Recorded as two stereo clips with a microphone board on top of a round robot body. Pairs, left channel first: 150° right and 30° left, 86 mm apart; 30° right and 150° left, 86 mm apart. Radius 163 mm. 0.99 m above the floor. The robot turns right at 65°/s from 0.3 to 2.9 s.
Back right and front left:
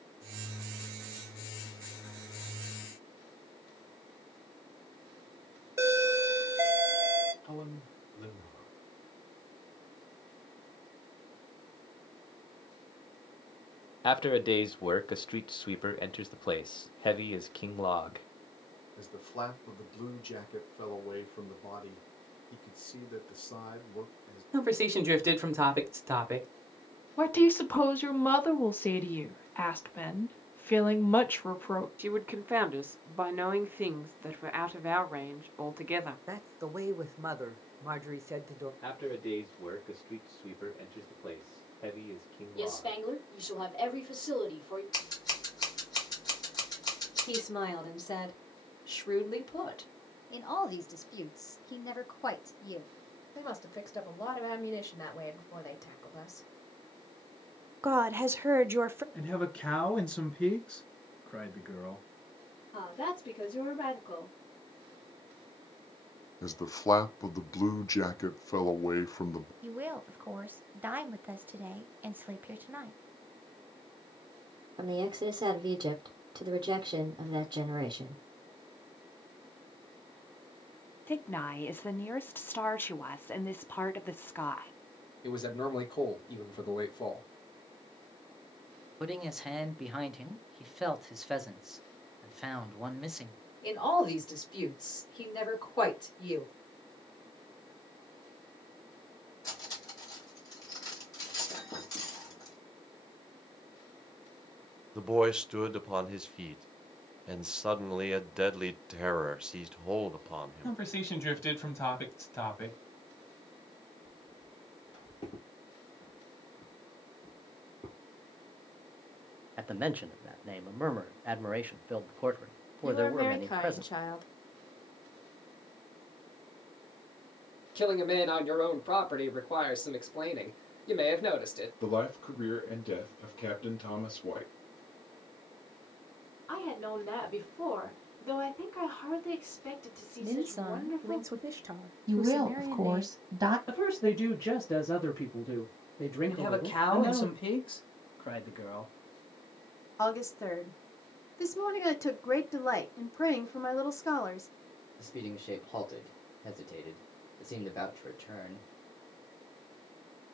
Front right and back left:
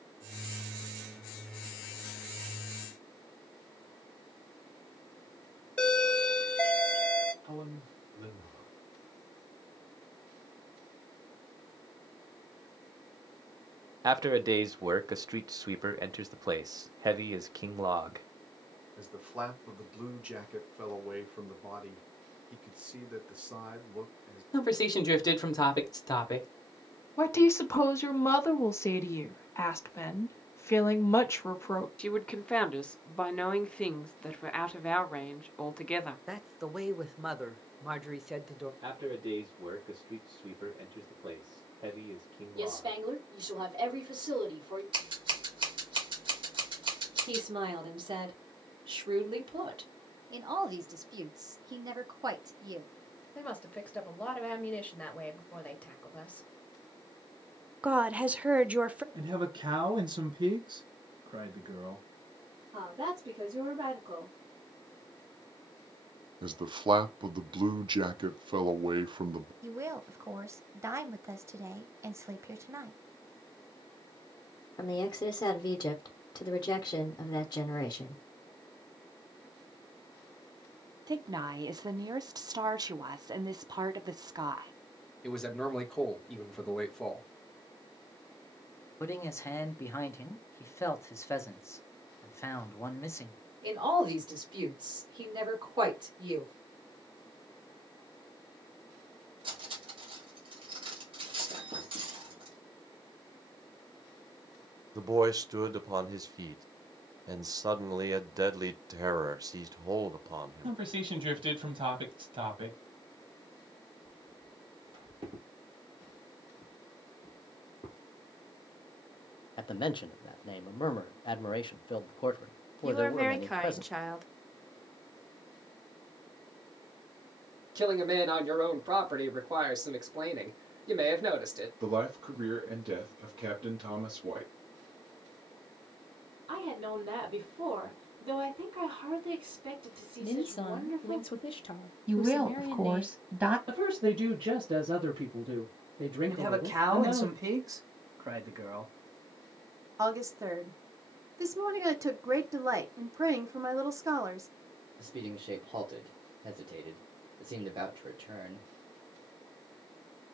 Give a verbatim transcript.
Helen Lindholm. After a day's work, a street sweeper enters the place, heavy as King Log. As the flap of the blue jacket fell away from the body, he could see that the side looked as... Conversation drifted from topic to topic. What do you suppose your mother will say to you? Asked Ben, feeling much reproach. She would confound us by knowing things that were out of our range altogether. That's the way with Mother, Marjorie said to Dor... After a day's work, a street sweeper enters the place, heavy as King Log. Yes, Spangler, you shall have every facility for you. He smiled and said, shrewdly put. In all these disputes, he never quite yielded. They must have fixed up a lot of ammunition that way before they tackled us. God has heard your fr- And have a cow and some pigs? Cried the girl. Ah, that's because you're a radical. As the flap of the blue jacket fell away from the... You will, of course, dine with us today and sleep here tonight. From the exodus out of Egypt to the rejection of that generation. Cygni is the nearest star to us in this part of the sky. It was abnormally cold, even for the late fall. Putting his hand behind him, he felt his pheasants, and found one missing. In all these disputes, he never quite yielded. The boy stood upon his feet, and suddenly a deadly terror seized hold upon him. Conversation drifted from topic to topic. At the mention of that name, a murmur of admiration filled the courtroom, for you there are were very many kind, present. Child. Killing a man on your own property requires some explaining. You may have noticed it. The life, career, and death of Captain Thomas White. I had known that before, though I think I hardly expected to see Many such son wonderful... links with Ishtar. You will, of course, dot... At first they do just as other people do. They drink and a have little. a cow and some pigs? Cried the girl. August third. This morning I took great delight in praying for my little scholars. The speeding shape halted, hesitated. It seemed about to return.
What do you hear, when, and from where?
5.8 s a doorbell: 35° left, 0.6 m
7.4 s a man speaking: 175° right, 2 m
14.0 s a man speaking: 170° right, 0.5 m
19.0 s a man speaking: 135° right, 1.0 m
24.5 s a man speaking: 20° right, 1.0 m
27.2 s a woman speaking: 85° right, 0.8 m
32.0 s a woman speaking: 25° left, 0.8 m
36.3 s a man speaking: 65° left, 0.7 m
38.8 s a man speaking: 155° left, 1.4 m
42.5 s a woman speaking: straight behind, 2.0 m
44.9 s scissors: 165° left, 1.8 m
47.3 s a woman speaking: 165° left, 1.2 m
50.3 s a woman speaking: 175° left, 0.8 m
53.4 s a woman speaking: 105° right, 1.2 m
57.8 s a woman speaking: 80° left, 0.6 m
59.1 s a man speaking: 140° left, 1.5 m
62.7 s a woman speaking: 170° right, 1.4 m
66.4 s a man speaking: 160° left, 0.6 m
69.6 s a woman speaking: 95° left, 0.7 m
74.8 s a woman speaking: 5° left, 0.8 m
81.1 s a woman speaking: 150° left, 0.7 m
85.2 s a man speaking: 115° right, 0.9 m
89.0 s a man speaking: 55° right, 0.9 m
93.6 s a woman speaking: 175° left, 2 m
99.4 s cutlery clinking: 160° left, 1.7 m
105.0 s a man speaking: 110° left, 0.6 m
110.6 s a man speaking: 150° left, 1.5 m
114.0 s footsteps: 170° left, 1.8 m; by 118.0 s 60° right, 1.1 m
119.6 s a man speaking: 40° right, 0.6 m
122.8 s a woman speaking: 120° right, 0.6 m
127.8 s a man speaking: 175° right, 1.3 m
131.8 s a man speaking: 175° right, 1.2 m
136.5 s a woman speaking: 150° left, 1.9 m
140.2 s a woman speaking: 30° right, 0.7 m
142.1 s a woman speaking: 75° left, 0.6 m
143.7 s a woman speaking: 155° left, 1.5 m
146.3 s a man speaking: 165° right, 1.2 m
150.0 s a woman speaking: 175° left, 0.9 m
155.0 s a man speaking: 160° left, 1.1 m